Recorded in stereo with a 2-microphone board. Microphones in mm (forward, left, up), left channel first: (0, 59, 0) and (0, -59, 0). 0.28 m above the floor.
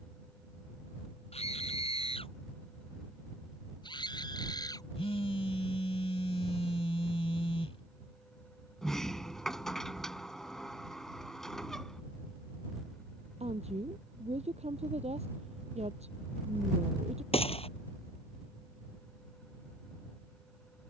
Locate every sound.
1.3 s a scream: 60° left (ahead or behind); by 4.8 s 30° left (ahead or behind)
5.0 s a phone buzzing: 55° left (ahead or behind)
8.8 s a sliding door: 5° left (ahead or behind)
13.4 s a woman speaking: 65° right (ahead or behind)
17.3 s a gunshot: 55° left (ahead or behind)